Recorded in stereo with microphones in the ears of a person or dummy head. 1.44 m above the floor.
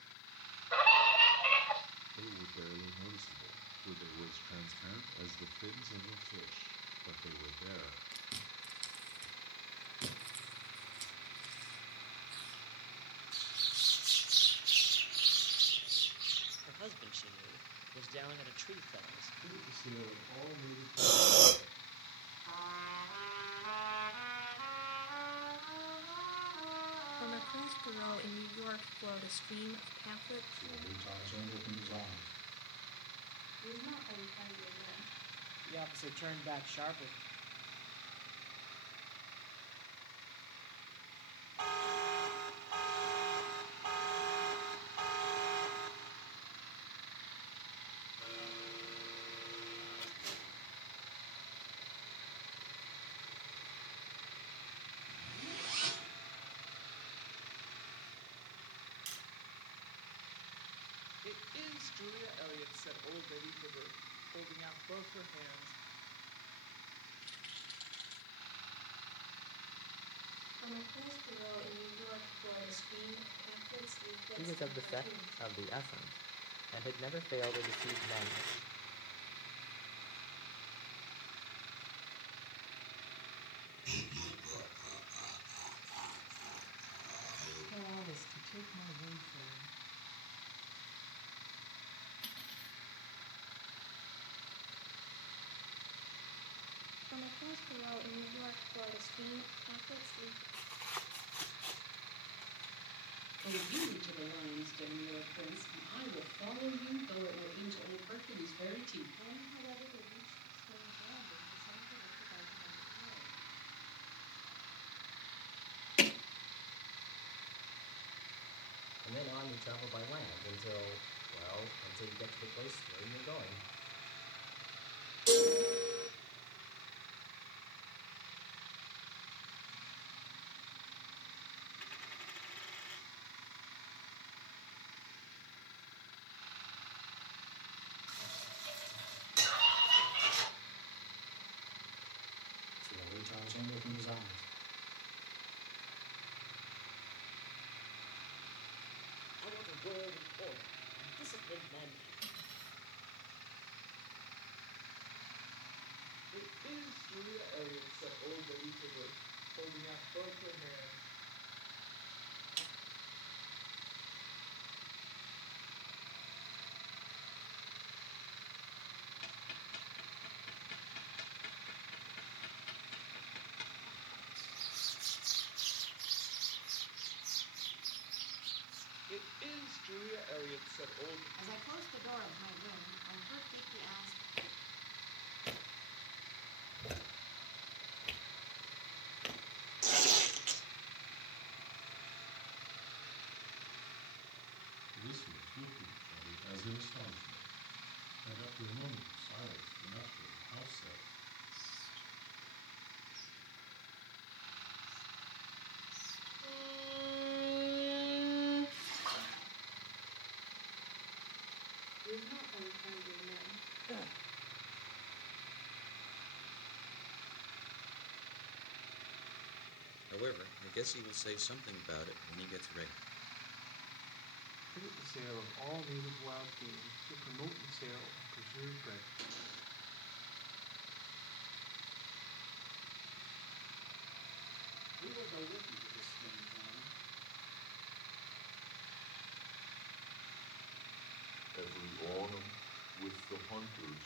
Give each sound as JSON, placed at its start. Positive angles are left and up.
{"t": 0.7, "sound": "a scream", "side_deg": 10, "distance_m": 2.5}
{"t": 2.2, "sound": "a man speaking", "side_deg": -85, "distance_m": 0.9}
{"t": 8.1, "sound": "chewing", "side_deg": -55, "distance_m": 2.0}
{"t": 13.3, "sound": "a bird", "side_deg": -25, "distance_m": 1.2}
{"t": 16.7, "sound": "a man speaking", "side_deg": -35, "distance_m": 0.8}
{"t": 19.4, "sound": "a man speaking", "side_deg": -50, "distance_m": 7.0}
{"t": 21.0, "sound": "breathing", "side_deg": -55, "distance_m": 0.8}
{"t": 22.4, "sound": "a trumpet", "side_deg": -75, "distance_m": 4.5}
{"t": 27.2, "sound": "a woman speaking", "side_deg": 55, "distance_m": 0.6}
{"t": 30.5, "sound": "a man speaking", "side_deg": -25, "distance_m": 4.0}
{"t": 33.6, "sound": "a woman speaking", "side_deg": -80, "distance_m": 3.5}
{"t": 35.6, "sound": "a woman speaking", "side_deg": -25, "distance_m": 1.1}
{"t": 41.6, "sound": "a buzzer", "side_deg": -55, "distance_m": 1.5}
{"t": 48.2, "sound": "a blender", "side_deg": 15, "distance_m": 4.5}
{"t": 50.2, "sound": "a whoosh", "side_deg": -85, "distance_m": 4.0}
{"t": 55.1, "sound": "a zipper", "side_deg": -50, "distance_m": 3.0}
{"t": 59.1, "sound": "tapping", "side_deg": -85, "distance_m": 7.0}
{"t": 61.2, "sound": "a woman speaking", "side_deg": -70, "distance_m": 1.3}
{"t": 67.2, "sound": "a rattle", "side_deg": -10, "distance_m": 4.5}
{"t": 70.6, "sound": "a woman speaking", "side_deg": -85, "distance_m": 6.5}
{"t": 74.4, "sound": "a man speaking", "side_deg": 25, "distance_m": 0.8}
{"t": 77.4, "sound": "a dropped coin", "side_deg": -10, "distance_m": 0.9}
{"t": 83.8, "sound": "laughter", "side_deg": -90, "distance_m": 8.0}
{"t": 87.7, "sound": "a woman speaking", "side_deg": 45, "distance_m": 1.6}
{"t": 92.2, "sound": "cutlery clinking", "side_deg": 0, "distance_m": 1.5}
{"t": 97.1, "sound": "a woman speaking", "side_deg": -70, "distance_m": 0.9}
{"t": 100.5, "sound": "tearing paper", "side_deg": 10, "distance_m": 1.1}
{"t": 103.4, "sound": "a woman speaking", "side_deg": -40, "distance_m": 7.0}
{"t": 109.2, "sound": "a woman speaking", "side_deg": -75, "distance_m": 2.5}
{"t": 116.0, "sound": "hammering", "side_deg": 40, "distance_m": 1.2}
{"t": 119.0, "sound": "a man speaking", "side_deg": 40, "distance_m": 1.4}
{"t": 125.3, "sound": "a chime", "side_deg": -15, "distance_m": 0.8}
{"t": 131.8, "sound": "a dropped coin", "side_deg": 10, "distance_m": 1.5}
{"t": 138.1, "sound": "dishes clattering", "side_deg": -85, "distance_m": 8.0}
{"t": 139.4, "sound": "a scream", "side_deg": -90, "distance_m": 8.0}
{"t": 142.8, "sound": "a man speaking", "side_deg": -85, "distance_m": 4.5}
{"t": 149.4, "sound": "a man speaking", "side_deg": 35, "distance_m": 1.4}
{"t": 152.2, "sound": "cutlery clinking", "side_deg": -80, "distance_m": 4.0}
{"t": 156.3, "sound": "a woman speaking", "side_deg": -45, "distance_m": 2.0}
{"t": 162.6, "sound": "a snare drum", "side_deg": -30, "distance_m": 0.6}
{"t": 169.2, "sound": "ticking", "side_deg": 20, "distance_m": 0.7}
{"t": 174.4, "sound": "a bird", "side_deg": -80, "distance_m": 1.0}
{"t": 179.1, "sound": "a woman speaking", "side_deg": -5, "distance_m": 1.5}
{"t": 181.4, "sound": "a woman speaking", "side_deg": -80, "distance_m": 3.0}
{"t": 184.4, "sound": "a clap", "side_deg": -5, "distance_m": 2.0}
{"t": 189.8, "sound": "tearing paper", "side_deg": -35, "distance_m": 1.3}
{"t": 194.9, "sound": "a man speaking", "side_deg": -60, "distance_m": 6.5}
{"t": 201.5, "sound": "whispering", "side_deg": -45, "distance_m": 6.0}
{"t": 206.4, "sound": "a violin", "side_deg": -60, "distance_m": 7.0}
{"t": 208.7, "sound": "a splash", "side_deg": -75, "distance_m": 3.5}
{"t": 212.0, "sound": "a woman speaking", "side_deg": -10, "distance_m": 5.0}
{"t": 213.9, "sound": "a gasp", "side_deg": 10, "distance_m": 0.9}
{"t": 220.1, "sound": "a man speaking", "side_deg": 60, "distance_m": 0.7}
{"t": 224.8, "sound": "a man speaking", "side_deg": 0, "distance_m": 1.4}
{"t": 229.2, "sound": "a cupboard door", "side_deg": -65, "distance_m": 7.5}
{"t": 235.0, "sound": "a man speaking", "side_deg": -70, "distance_m": 7.5}
{"t": 241.5, "sound": "a man speaking", "side_deg": 30, "distance_m": 1.6}